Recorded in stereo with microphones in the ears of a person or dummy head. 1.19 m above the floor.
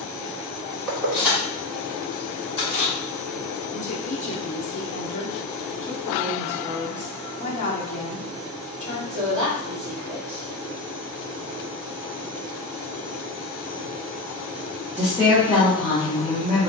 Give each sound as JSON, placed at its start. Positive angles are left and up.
{"t": 0.9, "sound": "keys jangling", "side_deg": -15, "distance_m": 1.8}
{"t": 3.7, "sound": "a woman speaking", "side_deg": 40, "distance_m": 0.9}
{"t": 9.1, "sound": "a woman speaking", "side_deg": -40, "distance_m": 0.8}
{"t": 15.0, "sound": "a woman speaking", "side_deg": -15, "distance_m": 0.8}